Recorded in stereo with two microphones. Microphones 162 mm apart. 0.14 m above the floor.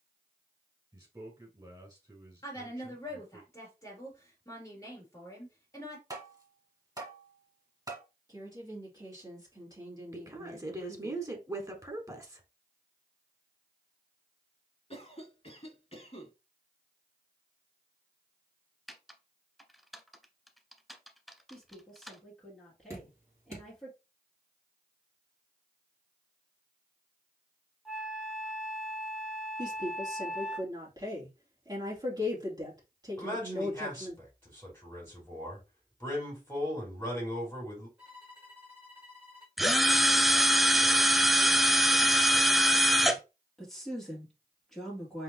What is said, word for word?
He spoke at last to his... I've had another row with that deaf devil, my new name for him, and I... Curative indications contained in... Because it is music with a purpose. These people simply could not pay, and I for... These people simply could not pay, and I forgave the debt, taking Imagine no the judgment. Aspect of such a reservoir, brimful and running over with... But Susan, John Maguire...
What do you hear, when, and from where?
0.9 s a man speaking: 25° right (ahead or behind), 1.2 m
2.4 s a woman speaking: 20° left (ahead or behind), 3 m
6.1 s tapping: 20° right (ahead or behind), 1.2 m
8.3 s a woman speaking: 20° right (ahead or behind), 3 m
10.1 s a woman speaking: 20° right (ahead or behind), 1.1 m
14.9 s a cough: 40° left (ahead or behind), 1.7 m
18.9 s typing on a keyboard: centre (ahead or behind), 0.7 m
21.5 s a woman speaking: 5° left (ahead or behind), 3 m
22.9 s dripping: 20° right (ahead or behind), 4 m
27.9 s a flute: 5° right (ahead or behind), 0.9 m
29.6 s a woman speaking: 25° right (ahead or behind), 3 m
33.2 s a man speaking: 15° left (ahead or behind), 4.5 m
38.0 s a violin: 15° right (ahead or behind), 4 m
39.6 s a drill: centre (ahead or behind), 0.6 m
43.6 s a woman speaking: centre (ahead or behind), 3 m